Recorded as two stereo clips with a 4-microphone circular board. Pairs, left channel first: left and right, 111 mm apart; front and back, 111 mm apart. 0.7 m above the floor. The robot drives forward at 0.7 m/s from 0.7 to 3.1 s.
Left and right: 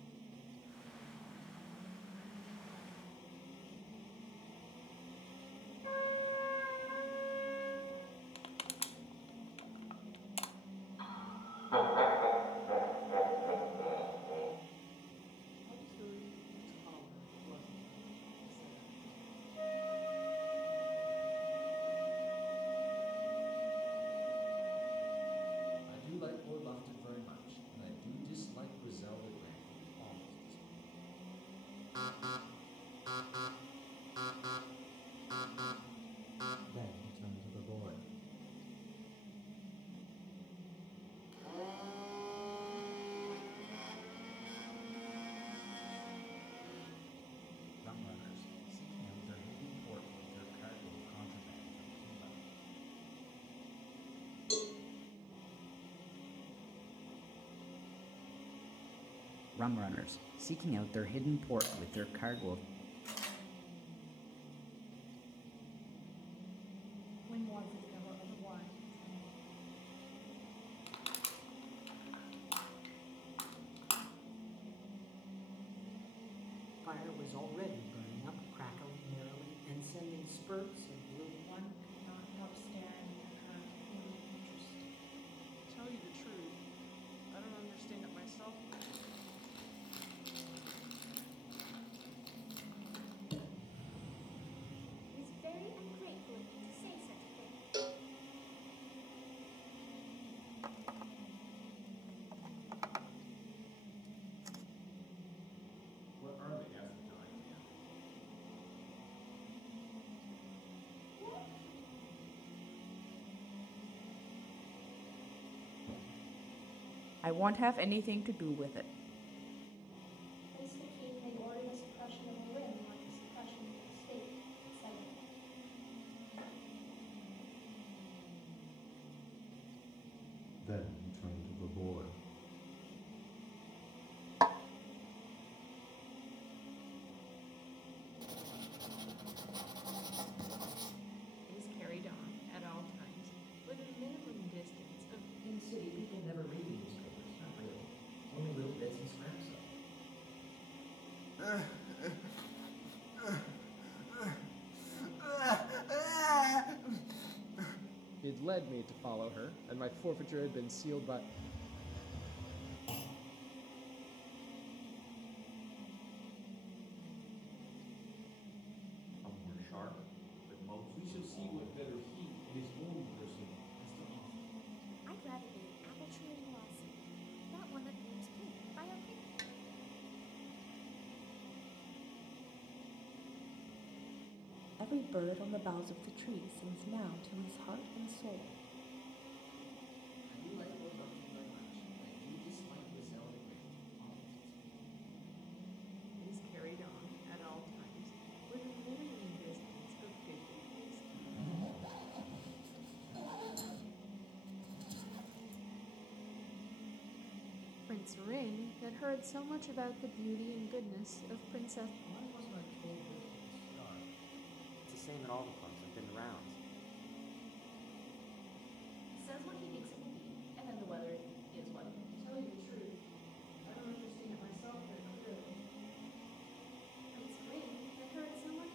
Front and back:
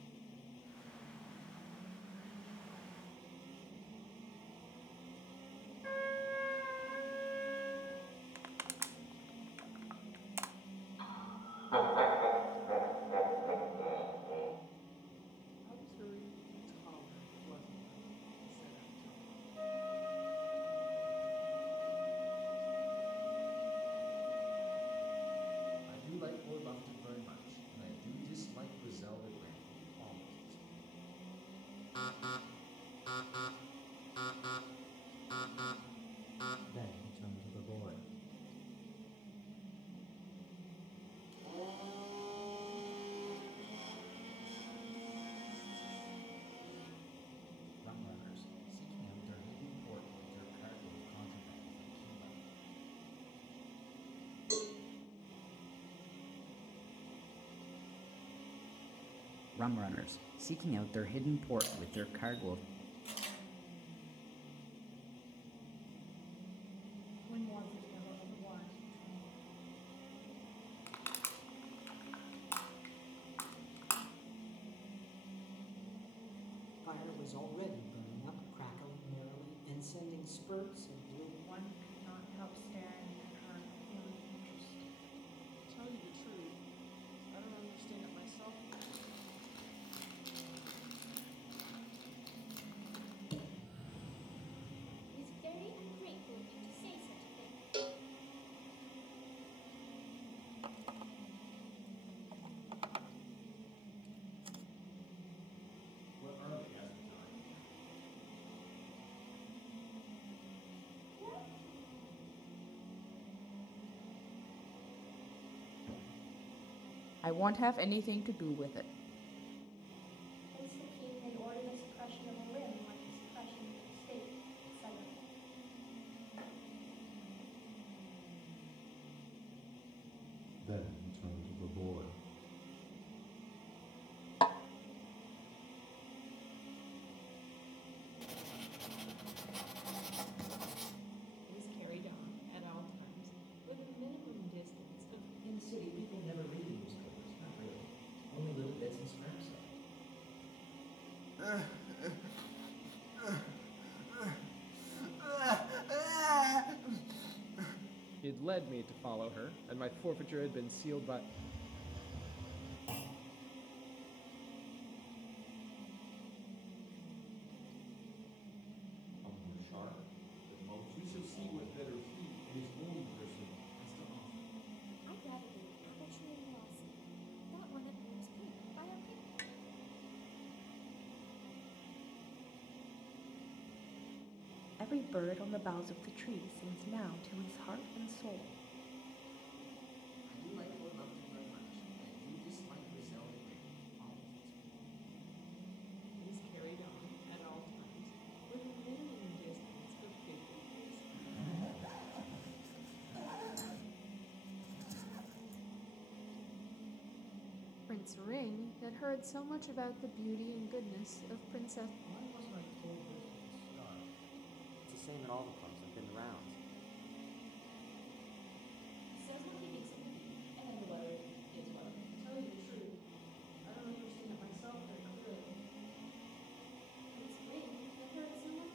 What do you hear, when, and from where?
5.8 s a trumpet: 90° left, 5.5 m
8.3 s crushing: 110° left, 0.6 m
11.0 s laughter: 45° left, 10 m
15.6 s a woman speaking: 55° right, 2 m
19.5 s a flute: 115° left, 5.5 m
25.9 s a man speaking: 125° left, 3.5 m
31.9 s an alarm: 40° right, 2.5 m
36.7 s a man speaking: 50° right, 1.7 m
41.3 s a blender: 170° right, 4 m
47.8 s a man speaking: 30° left, 3 m
54.5 s a cowbell: 115° left, 3 m
59.6 s a man speaking: 135° right, 0.6 m
61.6 s a camera shutter: 30° left, 5 m
67.3 s a woman speaking: 20° left, 4 m
70.9 s crushing: 70° left, 2.0 m
76.8 s a man speaking: 15° right, 2.5 m
81.4 s a woman speaking: 75° left, 4 m
85.6 s a woman speaking: 170° left, 1.3 m
88.7 s crumpling: 50° left, 3 m
93.6 s a cough: 90° left, 9.5 m
95.1 s a woman speaking: 25° right, 3 m
97.7 s a cowbell: 140° right, 0.7 m
100.6 s a running tap: 145° right, 0.6 m
106.2 s a man speaking: 50° left, 6.5 m
111.2 s a child speaking: 125° left, 4 m
115.6 s a cupboard door: 100° left, 9 m
117.2 s a woman speaking: 35° right, 0.6 m
120.5 s a woman speaking: 105° left, 5.5 m
126.4 s chopping: 55° left, 9 m
130.6 s a man speaking: 145° left, 2 m
134.4 s a snare drum: 35° right, 0.7 m
138.2 s writing: 95° right, 1.4 m
141.5 s a woman speaking: 175° right, 3 m
145.4 s a man speaking: 35° left, 6 m
151.4 s crying: 135° left, 1.2 m
158.2 s a man speaking: 115° right, 0.5 m
161.3 s a hiss: 135° left, 1.7 m
162.9 s a clunk: 110° left, 1.8 m
169.2 s a man speaking: 165° left, 4.5 m
170.9 s a man speaking: 65° left, 8 m
175.1 s a woman speaking: straight ahead, 1.6 m
179.4 s tapping: 60° right, 0.7 m
184.8 s a woman speaking: 80° right, 1.4 m
190.3 s a man speaking: 95° left, 6.5 m
196.2 s a woman speaking: 30° right, 2 m
201.1 s a zipper: 120° right, 0.9 m
207.9 s a woman speaking: 45° right, 0.8 m
212.0 s a man speaking: 135° left, 3.5 m
214.9 s a man speaking: 145° left, 1.4 m
219.1 s a woman speaking: 165° left, 5 m
222.1 s a woman speaking: 115° left, 4 m
227.1 s a woman speaking: 160° left, 4 m